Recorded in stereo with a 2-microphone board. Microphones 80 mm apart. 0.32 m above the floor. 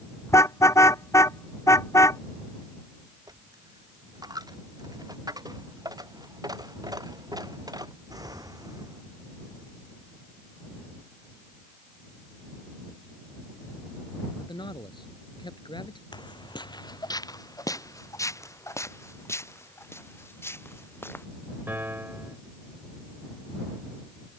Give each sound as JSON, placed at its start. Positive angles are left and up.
{"t": 0.3, "sound": "a car horn", "side_deg": 35}
{"t": 3.3, "sound": "a dropped coin", "side_deg": -55}
{"t": 8.1, "sound": "an explosion", "side_deg": -50}
{"t": 14.4, "sound": "a man speaking", "side_deg": 80}
{"t": 16.1, "sound": "footsteps", "side_deg": 70}
{"t": 21.7, "sound": "a piano", "side_deg": -30}